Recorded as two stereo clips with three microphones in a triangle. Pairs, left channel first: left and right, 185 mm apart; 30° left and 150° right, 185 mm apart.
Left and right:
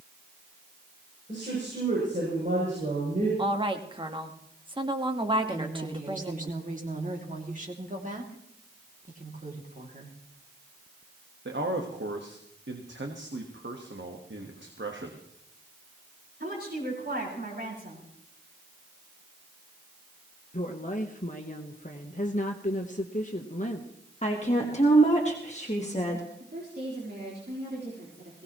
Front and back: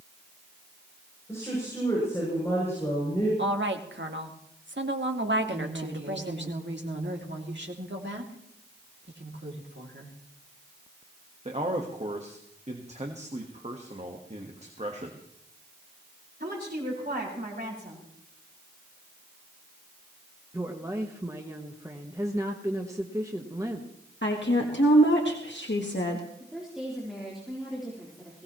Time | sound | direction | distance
1.3 | a woman speaking | 45° right | 7.5 m
3.4 | a woman speaking | 155° right | 1.5 m
5.5 | a woman speaking | 135° right | 2.5 m
11.4 | a man speaking | 95° right | 1.5 m
16.4 | a woman speaking | 110° right | 5.5 m
20.5 | a woman speaking | 135° left | 1.2 m
24.2 | a woman speaking | 40° left | 1.4 m
26.4 | a woman speaking | 60° right | 3.5 m